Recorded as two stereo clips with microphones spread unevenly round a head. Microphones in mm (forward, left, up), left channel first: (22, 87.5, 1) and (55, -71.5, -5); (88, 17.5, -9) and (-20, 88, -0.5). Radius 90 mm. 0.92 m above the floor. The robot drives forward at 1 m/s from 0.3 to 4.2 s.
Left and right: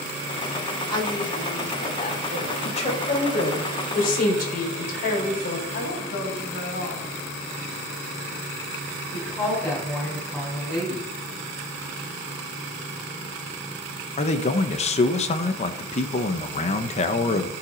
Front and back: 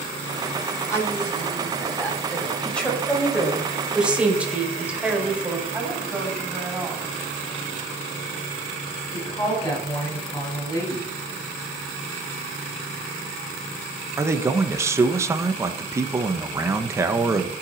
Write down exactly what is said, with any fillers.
I use movies like that. The Chuck Builder, which seemed to be entirely full of, I don't go with her at all. We called that morning upon a lady. Are they going to suicide like the people in the round tower of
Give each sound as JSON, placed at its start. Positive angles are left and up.
{"t": 0.9, "sound": "a woman speaking", "azimuth_deg": 40, "distance_m": 7.5}
{"t": 2.6, "sound": "a woman speaking", "azimuth_deg": 50, "distance_m": 5.0}
{"t": 5.7, "sound": "a woman speaking", "azimuth_deg": 70, "distance_m": 5.5}
{"t": 9.1, "sound": "a woman speaking", "azimuth_deg": 30, "distance_m": 7.0}
{"t": 14.2, "sound": "a man speaking", "azimuth_deg": 85, "distance_m": 0.9}